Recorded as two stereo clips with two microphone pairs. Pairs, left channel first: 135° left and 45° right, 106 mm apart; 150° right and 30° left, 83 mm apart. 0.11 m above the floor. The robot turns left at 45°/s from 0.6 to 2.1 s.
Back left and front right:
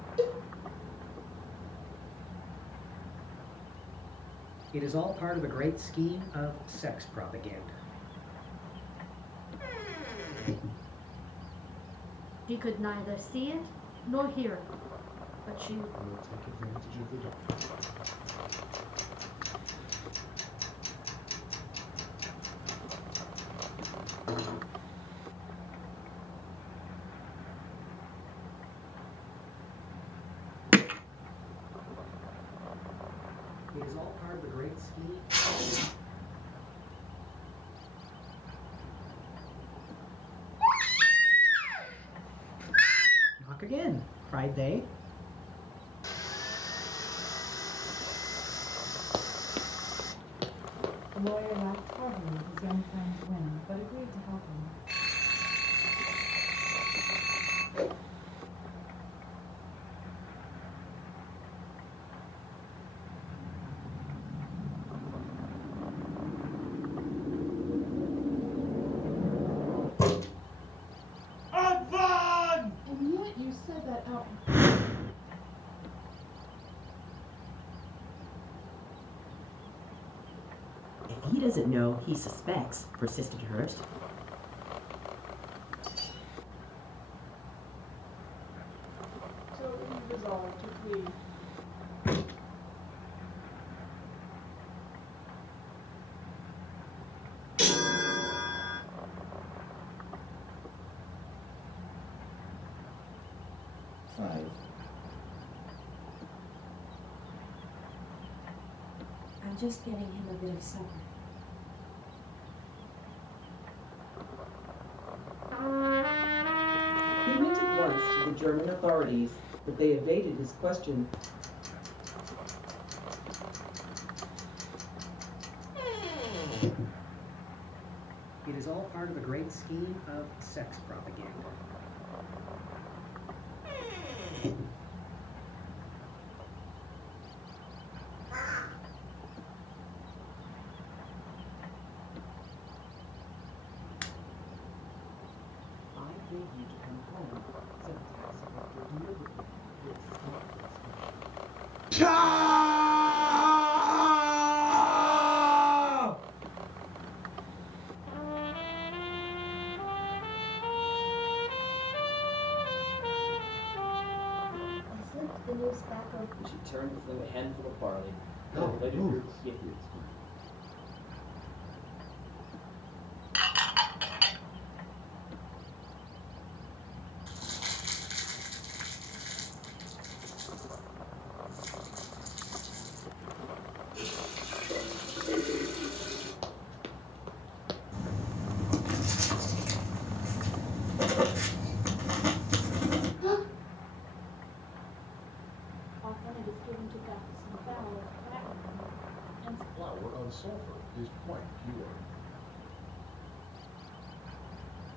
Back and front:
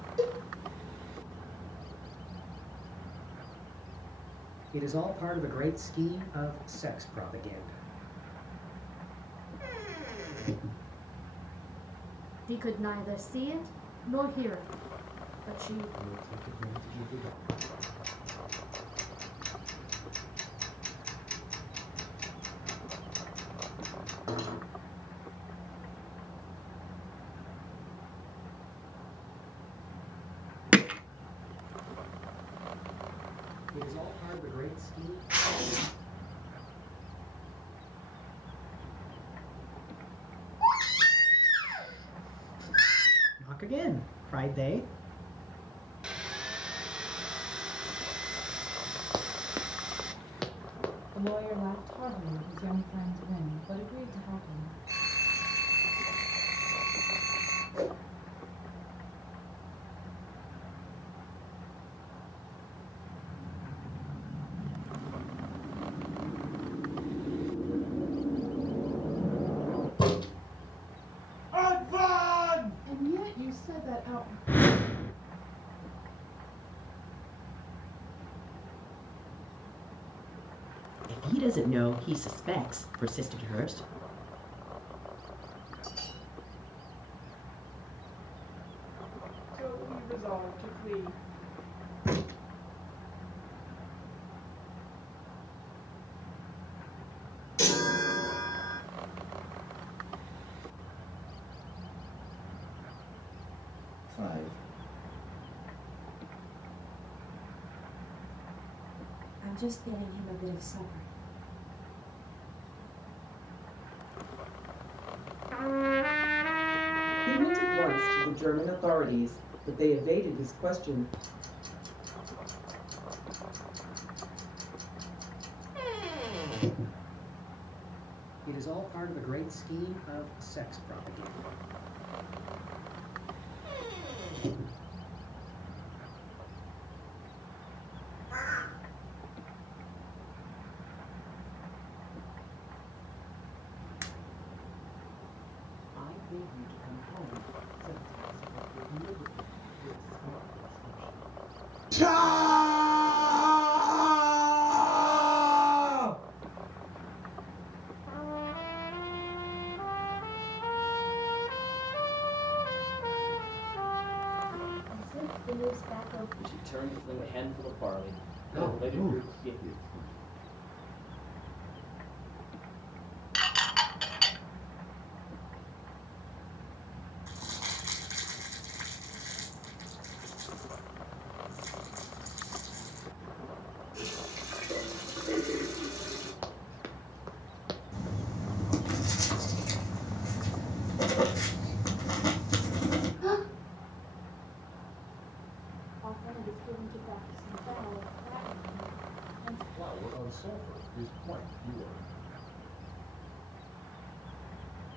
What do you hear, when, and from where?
0.2 s a cowbell: 10° right, 2.5 m
4.7 s a man speaking: 30° left, 1.7 m
9.6 s a squeak: 75° left, 0.8 m
12.5 s a woman speaking: 20° left, 1.4 m
16.0 s a man speaking: 30° right, 4 m
17.5 s ticking: 135° left, 0.8 m
24.3 s cutlery clinking: 75° left, 2 m
30.7 s hammering: 10° right, 0.6 m
33.7 s a man speaking: 5° left, 1.9 m
35.3 s tearing paper: 40° right, 2.5 m
40.6 s a baby crying: 150° right, 0.7 m
43.4 s a man speaking: 95° right, 1.1 m
46.0 s sawing: 105° left, 0.6 m
49.1 s running footsteps: 5° right, 0.7 m; by 51.4 s 85° right, 1.2 m
51.1 s a woman speaking: 25° left, 3 m
54.9 s a phone ringing: 40° left, 1.4 m
57.7 s a whoosh: 55° left, 0.9 m
63.3 s a whoosh: 80° right, 1.2 m
70.0 s a crack: 165° right, 1.6 m
71.5 s a shout: 55° left, 3.5 m
72.9 s a woman speaking: 10° right, 2.5 m
74.5 s a whoosh: 95° right, 0.5 m
81.1 s a woman speaking: 30° right, 1.2 m
85.8 s a bell: 70° right, 3 m
89.5 s a woman speaking: 145° left, 2.5 m
92.0 s a crack: 70° left, 0.7 m
97.6 s a chime: 115° right, 1.9 m
104.1 s a man speaking: 5° right, 2.5 m
109.4 s a woman speaking: 70° left, 2.5 m
115.5 s a trumpet: 60° right, 0.7 m
117.3 s a woman speaking: 5° right, 3 m
121.1 s ticking: 40° left, 0.7 m
125.8 s a squeak: 105° left, 0.8 m
128.5 s a man speaking: 165° right, 1.5 m
133.7 s a squeak: 25° left, 1.1 m
138.3 s a bird: 90° right, 1.4 m
144.0 s a pop: 65° left, 1.0 m
145.9 s a woman speaking: 30° right, 2.5 m
151.9 s a scream: 35° left, 1.7 m
158.1 s a trumpet: 160° left, 0.6 m
164.9 s a woman speaking: 80° right, 3 m
166.4 s a man speaking: 60° right, 3 m
168.5 s a man speaking: 20° right, 1.5 m
173.3 s dishes clattering: 80° right, 0.8 m
177.3 s crumpling: 25° right, 4 m
183.9 s a running tap: 15° right, 3.5 m
186.4 s running footsteps: 35° right, 1.4 m; by 187.8 s 5° left, 0.6 m
187.9 s writing: 110° right, 1.7 m
193.2 s a gasp: 145° left, 2 m
196.0 s a woman speaking: 15° right, 3.5 m
199.8 s a man speaking: 20° right, 4 m